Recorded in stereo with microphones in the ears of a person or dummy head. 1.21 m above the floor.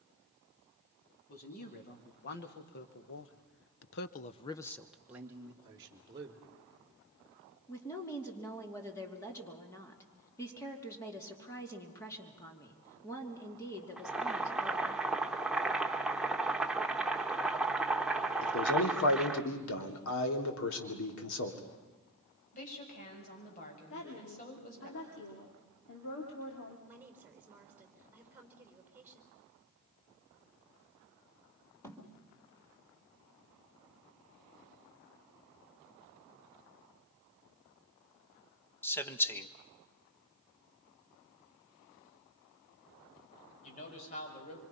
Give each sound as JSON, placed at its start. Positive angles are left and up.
{"t": 1.3, "sound": "a man speaking", "side_deg": 50, "distance_m": 3.0}
{"t": 7.7, "sound": "a woman speaking", "side_deg": 15, "distance_m": 3.0}
{"t": 14.0, "sound": "boiling", "side_deg": -5, "distance_m": 1.0}
{"t": 18.4, "sound": "a man speaking", "side_deg": 80, "distance_m": 2.5}
{"t": 22.5, "sound": "a woman speaking", "side_deg": 45, "distance_m": 7.0}
{"t": 23.9, "sound": "a woman speaking", "side_deg": 65, "distance_m": 2.5}
{"t": 26.9, "sound": "a woman speaking", "side_deg": -10, "distance_m": 4.5}
{"t": 31.8, "sound": "a thud", "side_deg": 15, "distance_m": 3.0}
{"t": 38.8, "sound": "a man speaking", "side_deg": 15, "distance_m": 0.7}
{"t": 43.6, "sound": "a man speaking", "side_deg": 40, "distance_m": 7.5}